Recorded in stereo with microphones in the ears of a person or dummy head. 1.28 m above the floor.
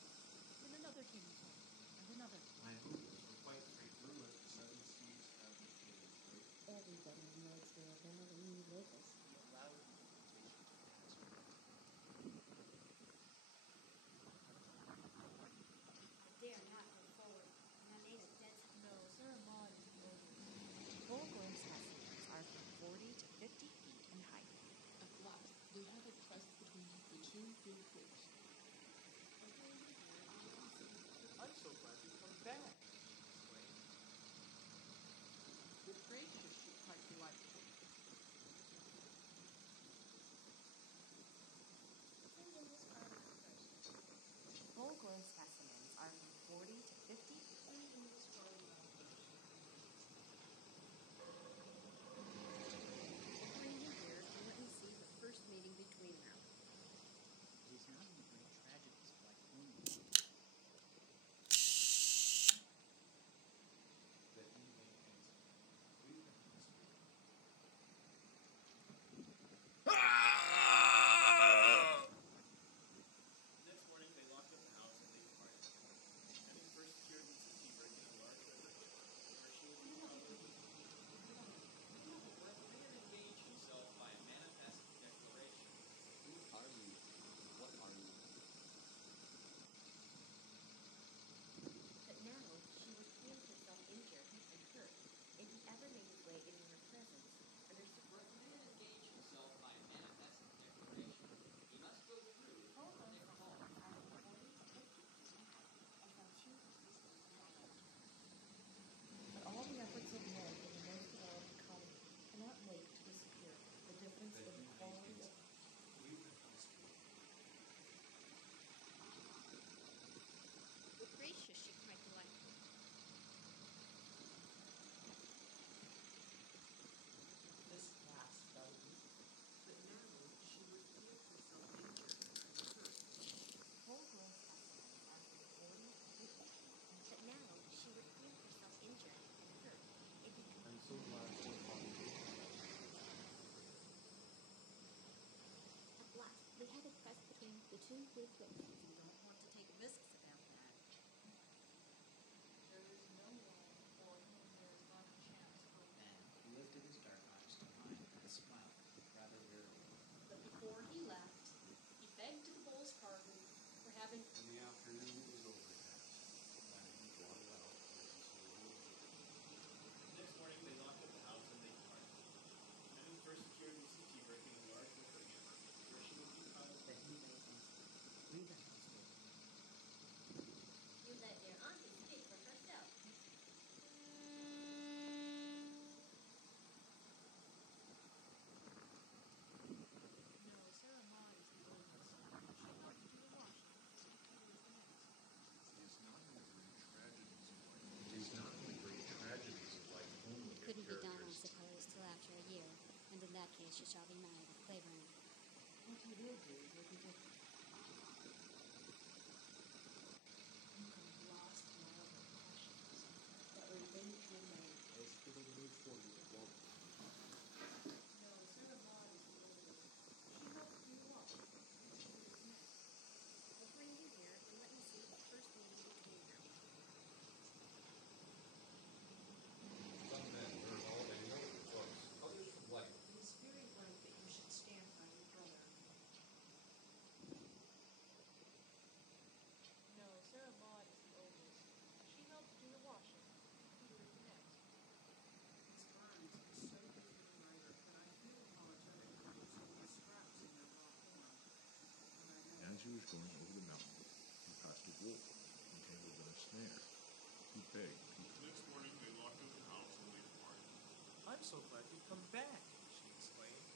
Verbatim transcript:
And another king told, and another. I hope for quite frequent that the seven seas have the king through. Everybody knows where Valerie lives. He allowed the invitation to pass around. I dare not go forward, and I made a dead no ceremony. Full grown specimens are from forty to fifty feet in height. At last, they had a tryst between the two big fish. I'm so glad you come back, she exclaimed. The gracious, she quite delightful. Full grown specimens are from forty to fifty feet. See the first meeting between them. It is not in the great tragedies like Homer that he may answer. We can speak. Next morning they locked up the house and they departed. Having first secured Missus Teabrook in a large river, where she would be covered with engage himself by a manifest declaration. Who are you? What are you? But now she was feeling herself injured and hurt, and he ever made his way into her presence. And her support man engage himself by a manifest declaration. He must go through hold on their hall out of forty to fifty feet and from two feet in diameter. But all the efforts of men in the most developed economy cannot make to disappear the difference in the quality of Good gracious, she cried delightfully. This last Valerie, but now she would feel herself injured and hurt. Full grown specimens are from forty to fifty, but now she would feel herself injured and hurt. It becomes I'm so glad to find you. At last, they had a tryst between the two big witnesses. You don't want to take risks about that. There is no one for whom there is not a chance for man. He lifted his dark eyes to mine and smiled rather wearily. But before he left, he begged the bull's pardon for having. When the afternoon was overcast, letting him draw it out with his whole Next morning they locked up the house and they departed. Having first secured Missus Teabrook in a large wicker hamper, where she would be housed that he may answer. Leave the house with me. You let your auntie speak for herself. No, Sarah Maud is the oldest. She wants to do the washing. Who is the next? It is not in the great tragedies of life. It is not in the great tragedies of life only. It couldn't be done, I suppose, till after a year. And in that case, she shall be married at Clavering. What you will do will be different. You can blast wild passions that revenge your man. I was going to move for you, but won't. No, Sarah Maud is the oldest. She helps do the washing. And she is next. I'll bring you here and let you see the first meeting between them. Some men learn all they know from books, others from life. It is very right that you should stand by your brother. No, Sarah Maud is the oldest. She helps do the washing. Peter is next. These burns are so good for the writer that I feel apologetic for using these scraps in their raw form. As he was going over the mountain, he passed a wolf entangled in a snare. He begged. Next morning they locked up the house and they departed. I'm so glad you've come back, she exclaimed.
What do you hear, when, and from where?
0.6 s a woman speaking: 5° right (ahead or behind), 0.9 m
2.6 s a man speaking: 80° left, 5.5 m
4.0 s a man speaking: 10° left (ahead or behind), 2 m
6.7 s a woman speaking: 15° right (ahead or behind), 0.9 m
9.2 s a man speaking: 20° right (ahead or behind), 2.5 m
16.2 s a woman speaking: 45° left (ahead or behind), 1.7 m
18.7 s a woman speaking: 60° right (ahead or behind), 1.1 m
21.1 s a woman speaking: 45° right (ahead or behind), 0.5 m
25.0 s a woman speaking: 30° left (ahead or behind), 1.1 m
29.4 s a woman speaking: 85° left, 1.3 m
31.4 s a man speaking: centre (ahead or behind), 1.5 m
35.9 s a woman speaking: 20° left (ahead or behind), 1.0 m
42.3 s a woman speaking: 5° left (ahead or behind), 3 m
44.8 s a woman speaking: 60° right (ahead or behind), 1.1 m
47.6 s a woman speaking: 45° left (ahead or behind), 4 m
51.2 s a dropped coin: 50° right (ahead or behind), 1.6 m
53.4 s a woman speaking: 45° left (ahead or behind), 0.6 m
57.6 s a man speaking: 20° right (ahead or behind), 1.2 m
59.9 s a camera shutter: 75° right (ahead or behind), 0.6 m
64.3 s a man speaking: 60° left (ahead or behind), 4.5 m
69.9 s a scream: 60° left (ahead or behind), 0.6 m
73.6 s a man speaking: 60° left (ahead or behind), 1.7 m
79.8 s a woman speaking: 50° left (ahead or behind), 3.5 m
82.4 s a man speaking: 80° left, 2 m
86.2 s a man speaking: 30° left (ahead or behind), 1.4 m
92.1 s a woman speaking: 10° right (ahead or behind), 2.5 m
98.1 s a man speaking: 30° left (ahead or behind), 3.5 m
102.8 s a woman speaking: centre (ahead or behind), 6 m
109.3 s a woman speaking: 10° left (ahead or behind), 1.7 m
114.3 s a man speaking: 65° right (ahead or behind), 4 m
121.0 s a woman speaking: 40° left (ahead or behind), 0.7 m
127.7 s a woman speaking: 25° right (ahead or behind), 4.5 m
129.7 s a woman speaking: 80° right, 3 m
132.0 s a crack: 30° left (ahead or behind), 0.9 m
133.9 s a woman speaking: 60° right (ahead or behind), 1.0 m
137.1 s a woman speaking: 55° right (ahead or behind), 1.4 m
140.6 s a man speaking: 15° left (ahead or behind), 1.1 m
146.0 s a woman speaking: 25° right (ahead or behind), 0.7 m
148.7 s a woman speaking: 70° left (ahead or behind), 1.3 m
152.7 s a woman speaking: 75° left (ahead or behind), 5 m
156.0 s a man speaking: 60° left (ahead or behind), 3 m
160.3 s a woman speaking: 5° left (ahead or behind), 4.5 m
164.3 s a man speaking: 20° right (ahead or behind), 4.5 m
170.1 s a man speaking: 50° left (ahead or behind), 2.5 m
176.9 s a man speaking: 60° right (ahead or behind), 1.3 m
181.0 s a woman speaking: 10° left (ahead or behind), 4 m
183.8 s a violin: 5° left (ahead or behind), 1.6 m
190.4 s a woman speaking: 85° left, 0.9 m
195.7 s a man speaking: 75° right (ahead or behind), 1.9 m
198.1 s a man speaking: centre (ahead or behind), 5.5 m
200.5 s a woman speaking: 30° right (ahead or behind), 0.6 m
205.9 s a woman speaking: 40° left (ahead or behind), 1.2 m
210.8 s a woman speaking: 25° right (ahead or behind), 2.5 m
214.9 s a man speaking: 20° left (ahead or behind), 0.8 m
216.6 s footsteps: 55° right (ahead or behind), 3 m; by 218.0 s 50° right (ahead or behind), 3.5 m
218.1 s a woman speaking: 60° left (ahead or behind), 1.9 m
223.6 s a woman speaking: 60° left (ahead or behind), 0.9 m
230.1 s a man speaking: 80° left, 5.5 m
233.1 s a woman speaking: 45° right (ahead or behind), 3 m
239.9 s a woman speaking: 5° left (ahead or behind), 1.7 m
245.7 s a woman speaking: 65° left (ahead or behind), 2.0 m
252.6 s a man speaking: 75° left (ahead or behind), 0.6 m
258.4 s a man speaking: 85° right, 2 m
261.3 s a man speaking: 75° right (ahead or behind), 1.2 m